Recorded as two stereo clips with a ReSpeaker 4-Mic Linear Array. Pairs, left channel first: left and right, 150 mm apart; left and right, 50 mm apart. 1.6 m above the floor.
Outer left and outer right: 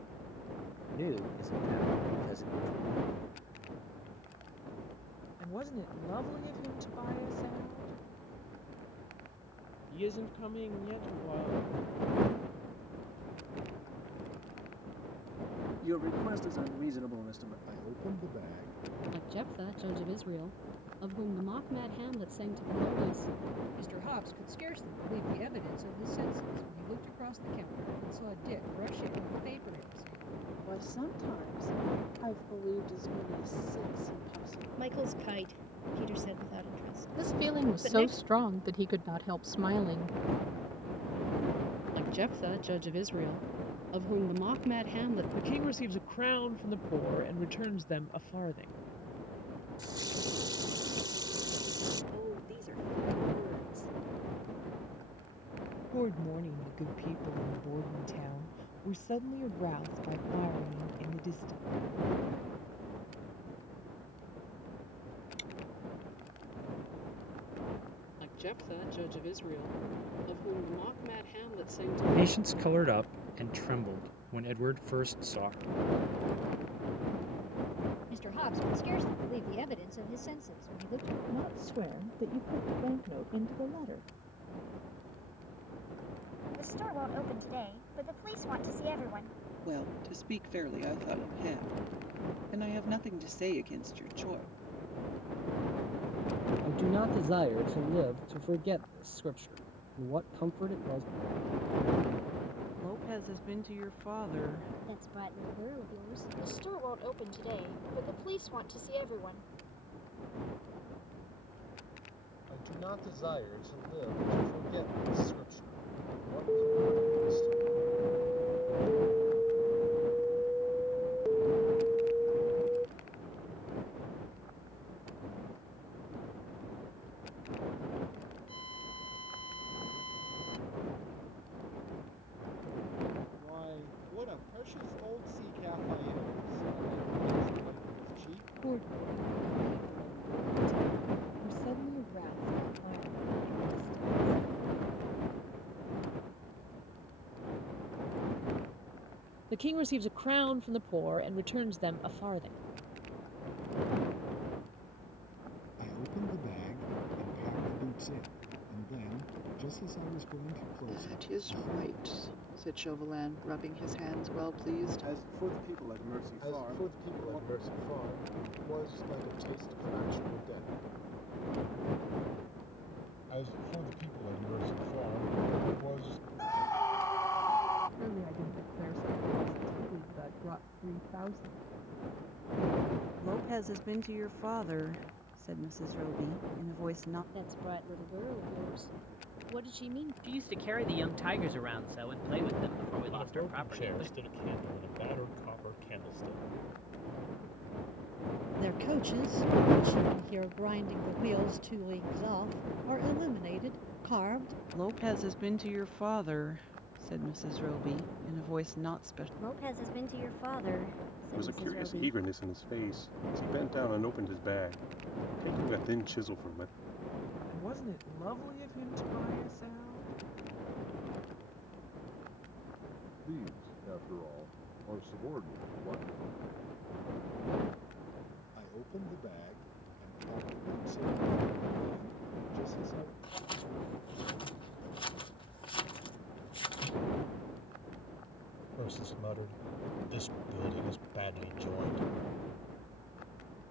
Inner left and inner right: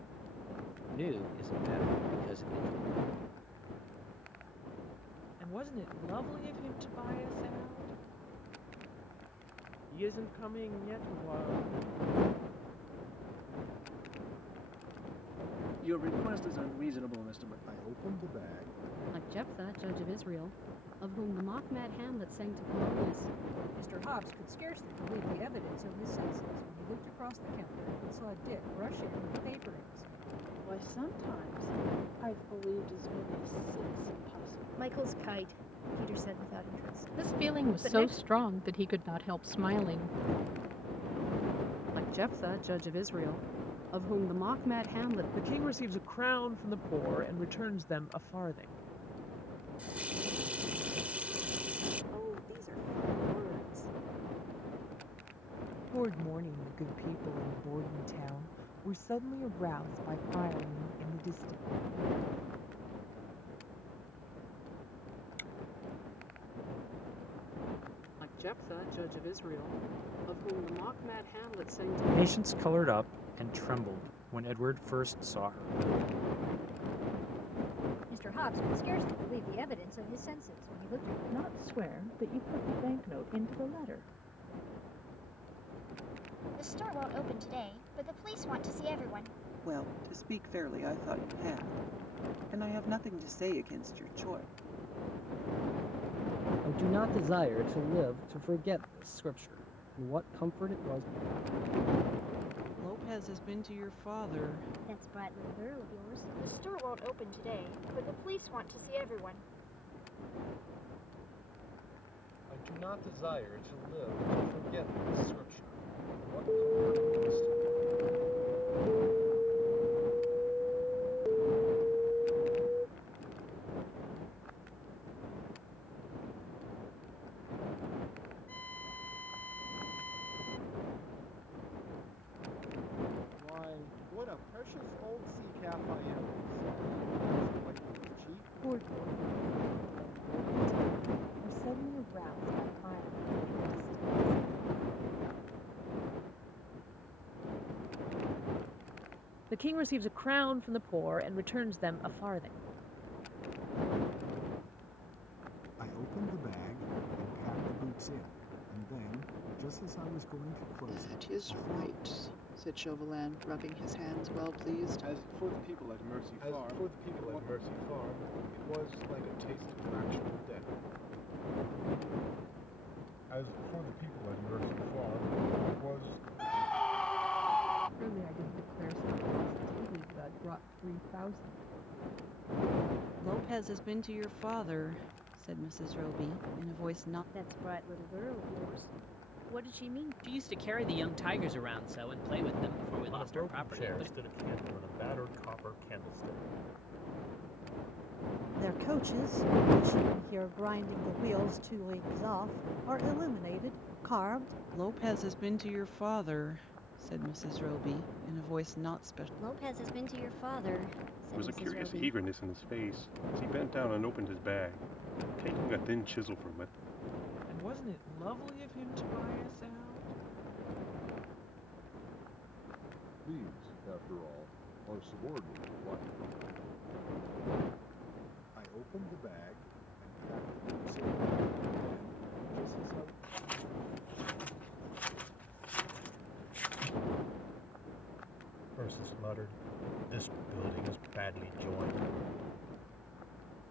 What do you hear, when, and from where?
0.9 s a man speaking: 20° left (ahead or behind)
5.4 s a woman speaking: 25° left (ahead or behind)
9.9 s a woman speaking: 45° left (ahead or behind)
15.8 s a man speaking: 25° right (ahead or behind)
17.7 s a man speaking: 70° right (ahead or behind)
19.1 s a woman speaking: 35° right (ahead or behind)
23.8 s a woman speaking: 70° right (ahead or behind)
30.6 s a woman speaking: 30° left (ahead or behind)
34.8 s a woman speaking: 55° right (ahead or behind)
37.2 s a woman speaking: 25° right (ahead or behind)
42.0 s a woman speaking: 60° right (ahead or behind)
45.4 s a woman speaking: 60° left (ahead or behind)
49.8 s a running tap: 30° right (ahead or behind)
52.1 s a woman speaking: 80° right
55.9 s a woman speaking: 55° left (ahead or behind)
65.4 s chewing: 45° left (ahead or behind)
68.2 s a woman speaking: 65° left (ahead or behind)
72.1 s a man speaking: 85° right
78.1 s a woman speaking: 50° left (ahead or behind)
81.3 s a woman speaking: 40° right (ahead or behind)
86.6 s a woman speaking: 15° right (ahead or behind)
89.7 s a woman speaking: 70° right (ahead or behind)
96.6 s a man speaking: 40° right (ahead or behind)
102.8 s a woman speaking: 10° right (ahead or behind)
104.9 s a woman speaking: 35° right (ahead or behind)
106.4 s a woman speaking: 35° left (ahead or behind)
112.5 s a man speaking: 30° left (ahead or behind)
116.5 s an alarm: 5° right (ahead or behind)
128.5 s a violin: 35° left (ahead or behind)
133.4 s a man speaking: 50° right (ahead or behind)
138.6 s a woman speaking: 65° left (ahead or behind)
149.5 s a woman speaking: 40° right (ahead or behind)
155.8 s a man speaking: 65° left (ahead or behind)
160.9 s a woman speaking: 5° right (ahead or behind)
165.0 s a man speaking: 20° right (ahead or behind)
166.4 s a man speaking: 30° left (ahead or behind)
173.3 s a man speaking: 45° left (ahead or behind)
176.4 s a scream: 20° left (ahead or behind)
178.0 s a woman speaking: 20° right (ahead or behind)
183.2 s a woman speaking: 15° right (ahead or behind)
187.3 s a woman speaking: 35° right (ahead or behind)
190.2 s a man speaking: 10° right (ahead or behind)
193.1 s a man speaking: 60° left (ahead or behind)
198.6 s a man speaking: 65° right (ahead or behind)
204.7 s a woman speaking: 5° right (ahead or behind)
209.4 s a woman speaking: 10° left (ahead or behind)
211.3 s a man speaking: 30° left (ahead or behind)
217.5 s a woman speaking: 20° left (ahead or behind)
223.2 s a man speaking: 15° right (ahead or behind)
228.6 s a man speaking: 50° left (ahead or behind)
233.2 s scissors: 35° left (ahead or behind)
238.8 s a man speaking: 45° left (ahead or behind)